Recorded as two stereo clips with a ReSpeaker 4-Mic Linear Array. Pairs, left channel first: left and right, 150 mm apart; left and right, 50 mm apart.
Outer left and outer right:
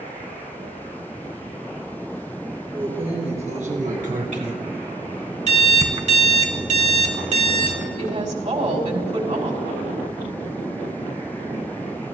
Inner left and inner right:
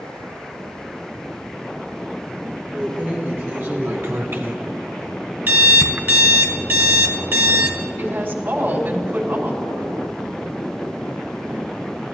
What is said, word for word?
It has all been put off.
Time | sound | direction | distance
2.8 | keys jangling | 35° right (ahead or behind) | 2.5 m
5.5 | an alarm clock | 50° right (ahead or behind) | 1.2 m
8.0 | a woman speaking | 55° right (ahead or behind) | 2.5 m